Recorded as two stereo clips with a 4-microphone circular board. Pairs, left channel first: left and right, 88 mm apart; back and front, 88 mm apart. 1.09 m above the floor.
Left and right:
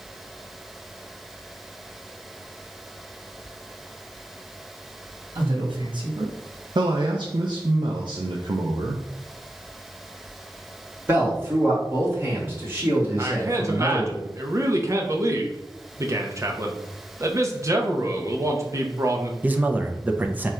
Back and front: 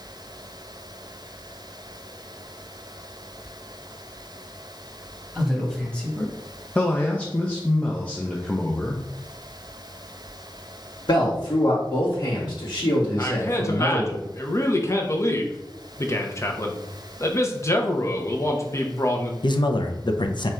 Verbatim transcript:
Other offensive. Well, I asked Miss Mellison to come over. Bell threw up both hands to shield his I head. I can't imagine, I really can't believe, began the chaplain, that Miss Devereux will want to be brought in. His mother, the princess.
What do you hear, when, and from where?
5.3 s a man speaking: 85° right, 1.2 m; by 6.4 s 115° right, 1.3 m
6.8 s a man speaking: 105° right, 0.5 m
11.1 s a man speaking: 150° right, 1.8 m
13.2 s a man speaking: 135° right, 0.7 m
19.4 s a man speaking: 160° right, 0.5 m